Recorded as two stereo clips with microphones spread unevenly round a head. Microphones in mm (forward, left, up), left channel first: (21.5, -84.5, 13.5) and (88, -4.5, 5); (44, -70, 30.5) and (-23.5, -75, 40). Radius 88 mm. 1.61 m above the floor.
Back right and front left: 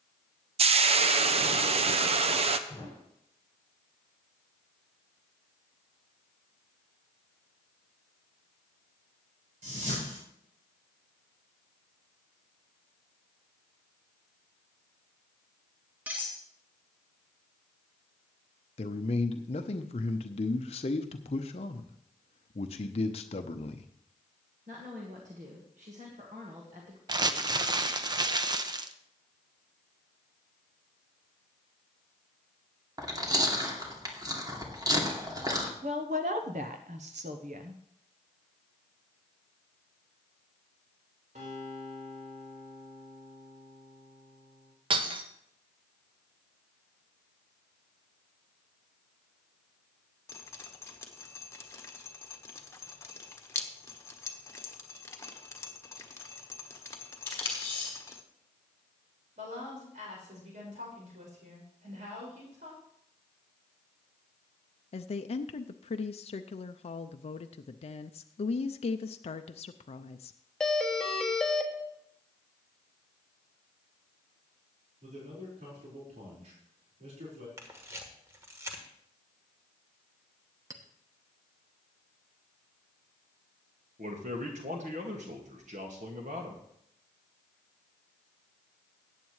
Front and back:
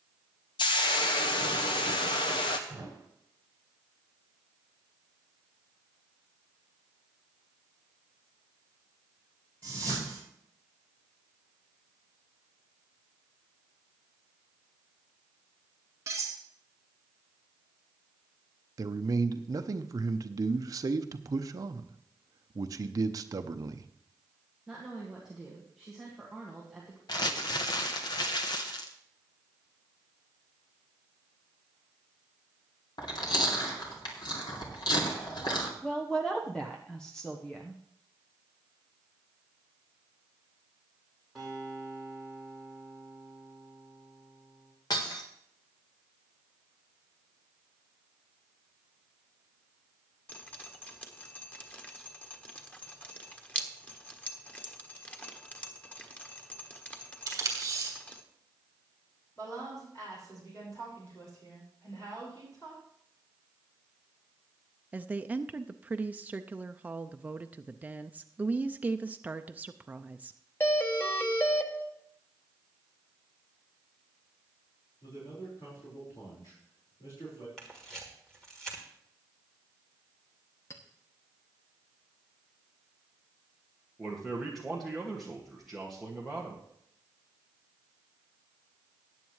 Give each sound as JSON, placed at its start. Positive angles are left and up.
{"t": 0.6, "sound": "frying", "azimuth_deg": 30, "distance_m": 0.6}
{"t": 2.7, "sound": "a thud", "azimuth_deg": 155, "distance_m": 2.5}
{"t": 9.6, "sound": "a whoosh", "azimuth_deg": 85, "distance_m": 5.5}
{"t": 16.1, "sound": "cutlery clinking", "azimuth_deg": 130, "distance_m": 1.2}
{"t": 18.8, "sound": "a man speaking", "azimuth_deg": -155, "distance_m": 0.7}
{"t": 24.7, "sound": "a woman speaking", "azimuth_deg": 100, "distance_m": 1.7}
{"t": 27.1, "sound": "crumpling", "azimuth_deg": 10, "distance_m": 0.8}
{"t": 33.0, "sound": "chewing", "azimuth_deg": 0, "distance_m": 2.5}
{"t": 35.8, "sound": "a woman speaking", "azimuth_deg": 90, "distance_m": 0.8}
{"t": 41.4, "sound": "a guitar", "azimuth_deg": 95, "distance_m": 4.5}
{"t": 44.9, "sound": "breaking glass", "azimuth_deg": 40, "distance_m": 0.9}
{"t": 50.3, "sound": "dripping", "azimuth_deg": -65, "distance_m": 1.4}
{"t": 57.3, "sound": "tape being pulled", "azimuth_deg": 165, "distance_m": 2.0}
{"t": 59.4, "sound": "a woman speaking", "azimuth_deg": 80, "distance_m": 5.0}
{"t": 64.9, "sound": "a woman speaking", "azimuth_deg": -110, "distance_m": 0.5}
{"t": 70.6, "sound": "a doorbell", "azimuth_deg": -45, "distance_m": 1.5}
{"t": 75.0, "sound": "a man speaking", "azimuth_deg": 65, "distance_m": 4.5}
{"t": 77.6, "sound": "a camera shutter", "azimuth_deg": 100, "distance_m": 1.4}
{"t": 80.7, "sound": "a clink", "azimuth_deg": 30, "distance_m": 1.0}
{"t": 84.0, "sound": "a man speaking", "azimuth_deg": 95, "distance_m": 1.8}